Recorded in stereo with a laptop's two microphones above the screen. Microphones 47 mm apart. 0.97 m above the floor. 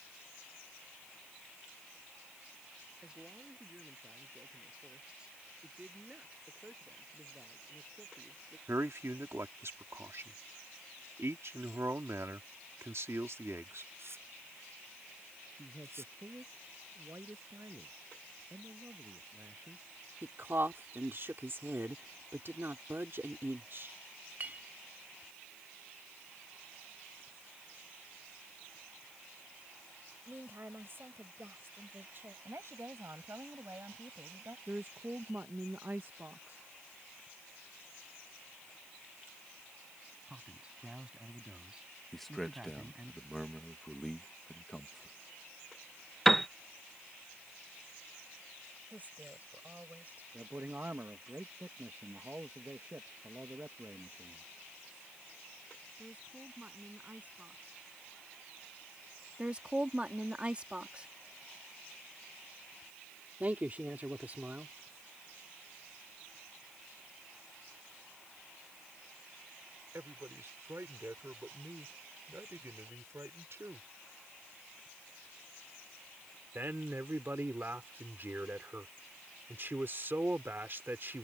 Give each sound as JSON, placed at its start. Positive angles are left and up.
{"t": 3.0, "sound": "a man speaking", "side_deg": -20}
{"t": 8.7, "sound": "a man speaking", "side_deg": -65}
{"t": 14.0, "sound": "tearing paper", "side_deg": -60}
{"t": 15.5, "sound": "a man speaking", "side_deg": -75}
{"t": 20.2, "sound": "a woman speaking", "side_deg": -55}
{"t": 24.4, "sound": "a clink", "side_deg": -40}
{"t": 30.3, "sound": "a woman speaking", "side_deg": -50}
{"t": 32.5, "sound": "a woman speaking", "side_deg": -65}
{"t": 34.7, "sound": "a woman speaking", "side_deg": -45}
{"t": 40.3, "sound": "a man speaking", "side_deg": -20}
{"t": 42.1, "sound": "a man speaking", "side_deg": 5}
{"t": 46.2, "sound": "a piano", "side_deg": 5}
{"t": 48.9, "sound": "a woman speaking", "side_deg": -35}
{"t": 50.3, "sound": "a man speaking", "side_deg": -50}
{"t": 56.0, "sound": "a woman speaking", "side_deg": -30}
{"t": 59.4, "sound": "a woman speaking", "side_deg": -25}
{"t": 63.4, "sound": "a man speaking", "side_deg": -40}
{"t": 69.9, "sound": "a man speaking", "side_deg": -65}
{"t": 76.5, "sound": "a man speaking", "side_deg": -50}